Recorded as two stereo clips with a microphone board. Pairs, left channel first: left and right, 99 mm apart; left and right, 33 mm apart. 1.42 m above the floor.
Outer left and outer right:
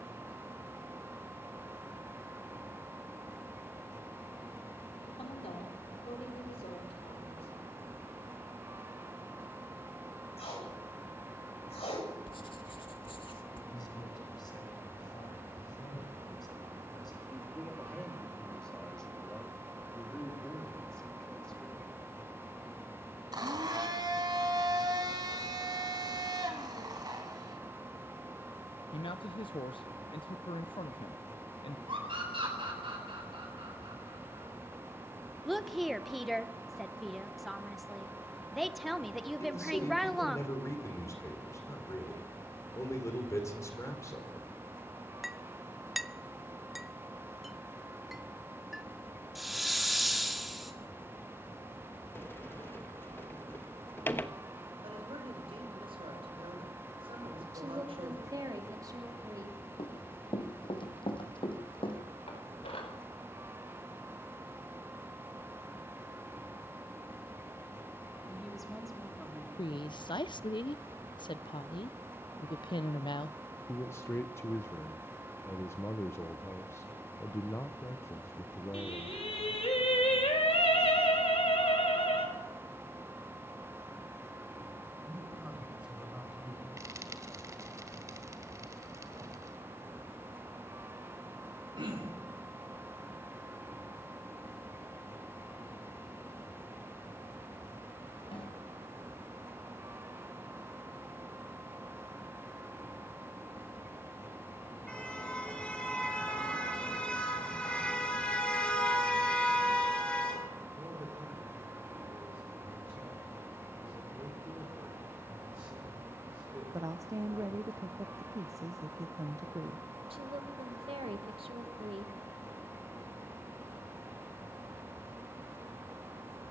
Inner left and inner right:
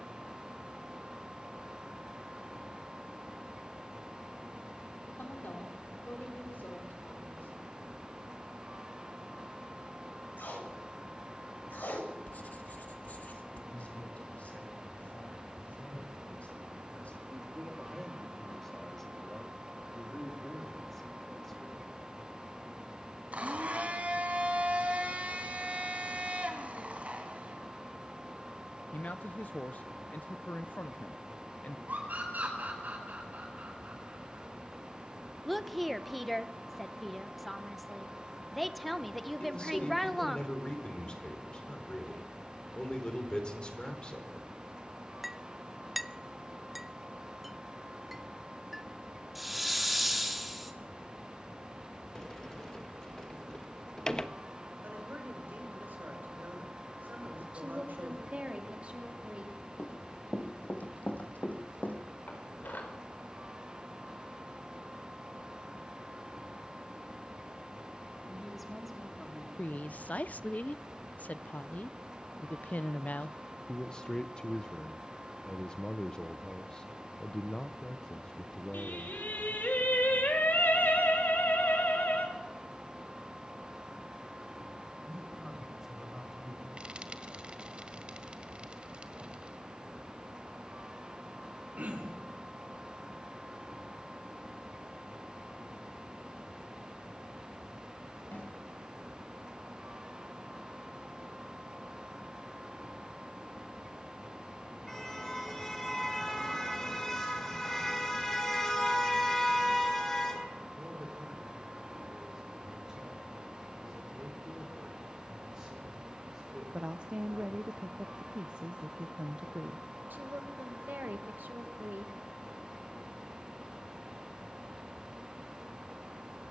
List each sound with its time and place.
5.1 s a woman speaking: 80° left, 4.5 m; by 7.7 s 75° left (ahead or behind), 6 m
10.4 s tape being pulled: 85° left, 9 m
12.3 s writing: 60° left (ahead or behind), 1.7 m
13.7 s a man speaking: 45° left (ahead or behind), 7.5 m
17.3 s a man speaking: 5° left (ahead or behind), 3.5 m
23.3 s a blender: 45° right (ahead or behind), 3.5 m
28.9 s a man speaking: 60° left (ahead or behind), 0.5 m
31.9 s a scream: 60° right (ahead or behind), 8.5 m
35.5 s a woman speaking: centre (ahead or behind), 1.1 m
39.4 s a man speaking: 30° left (ahead or behind), 4.5 m
45.2 s a clink: 5° right (ahead or behind), 0.6 m
49.4 s a hiss: centre (ahead or behind), 2 m
52.1 s a sliding door: 20° left (ahead or behind), 1.1 m
54.8 s a man speaking: 70° right (ahead or behind), 5.5 m
57.5 s a woman speaking: 40° right (ahead or behind), 3 m
59.8 s running footsteps: 55° left (ahead or behind), 2.5 m; by 62.0 s 65° left (ahead or behind), 4 m
62.3 s dishes clattering: 75° left (ahead or behind), 4 m
68.3 s a woman speaking: centre (ahead or behind), 4 m
69.6 s a woman speaking: 55° left (ahead or behind), 0.6 m
73.7 s a man speaking: 25° left (ahead or behind), 0.7 m
78.7 s singing: 85° left, 3.5 m
85.0 s a man speaking: 10° right (ahead or behind), 6.5 m
86.8 s frying: 35° right (ahead or behind), 1.5 m
91.8 s throat clearing: 50° right (ahead or behind), 9 m
98.3 s a snare drum: 70° left (ahead or behind), 4.5 m
104.9 s a car horn: 10° left (ahead or behind), 5.5 m
110.8 s a man speaking: 25° right (ahead or behind), 4.5 m
116.7 s a woman speaking: 30° right (ahead or behind), 0.6 m
120.1 s a woman speaking: 70° right (ahead or behind), 1.9 m